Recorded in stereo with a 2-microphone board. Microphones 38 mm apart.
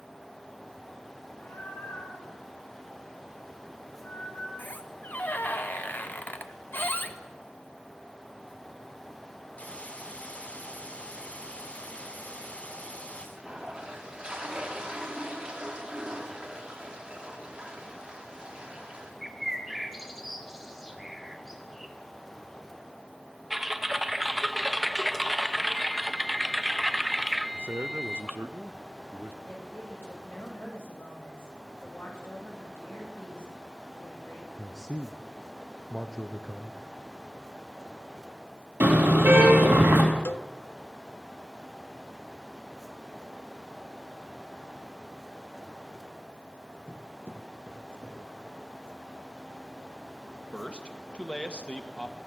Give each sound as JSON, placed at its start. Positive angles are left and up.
{"t": 1.2, "sound": "a cat meowing", "side_deg": 75, "distance_m": 5.5}
{"t": 4.6, "sound": "a squeak", "side_deg": 55, "distance_m": 1.4}
{"t": 9.6, "sound": "a hiss", "side_deg": 45, "distance_m": 5.0}
{"t": 13.4, "sound": "a toilet flushing", "side_deg": -25, "distance_m": 4.0}
{"t": 19.2, "sound": "a bird", "side_deg": -5, "distance_m": 1.9}
{"t": 23.5, "sound": "typing on a keyboard", "side_deg": -10, "distance_m": 1.0}
{"t": 27.5, "sound": "a man speaking", "side_deg": -75, "distance_m": 0.9}
{"t": 29.4, "sound": "a woman speaking", "side_deg": 80, "distance_m": 7.5}
{"t": 34.6, "sound": "a man speaking", "side_deg": -5, "distance_m": 0.8}
{"t": 38.8, "sound": "a car horn", "side_deg": -65, "distance_m": 6.0}
{"t": 40.2, "sound": "a cowbell", "side_deg": 90, "distance_m": 0.5}
{"t": 46.9, "sound": "footsteps", "side_deg": -55, "distance_m": 4.0}
{"t": 50.5, "sound": "a man speaking", "side_deg": 35, "distance_m": 1.9}